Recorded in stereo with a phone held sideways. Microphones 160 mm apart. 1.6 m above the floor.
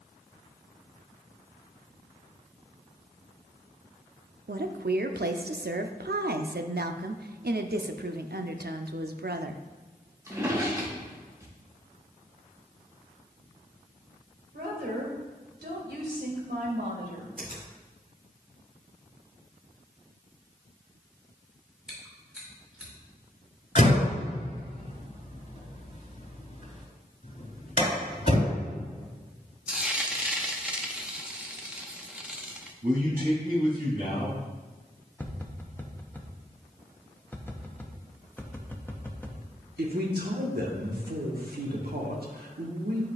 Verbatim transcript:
"What a queer place to serve pie," said Malcolm in a disapproving undertone to his brother. "Brother, don't you sink my monitor." "Will you take me with you now?" "If we tied them four feet apart, we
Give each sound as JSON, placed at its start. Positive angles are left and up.
{"t": 4.5, "sound": "a woman speaking", "side_deg": -80, "distance_m": 0.5}
{"t": 10.3, "sound": "a drawer", "side_deg": -20, "distance_m": 1.1}
{"t": 14.5, "sound": "a woman speaking", "side_deg": -85, "distance_m": 1.8}
{"t": 17.4, "sound": "a finger snap", "side_deg": -60, "distance_m": 1.9}
{"t": 21.9, "sound": "chewing", "side_deg": -5, "distance_m": 2.5}
{"t": 23.8, "sound": "a door slam", "side_deg": 55, "distance_m": 2.5}
{"t": 29.7, "sound": "frying", "side_deg": -5, "distance_m": 0.7}
{"t": 32.8, "sound": "a man speaking", "side_deg": -65, "distance_m": 2.5}
{"t": 35.2, "sound": "tapping", "side_deg": 10, "distance_m": 0.7}
{"t": 39.8, "sound": "a man speaking", "side_deg": -75, "distance_m": 1.2}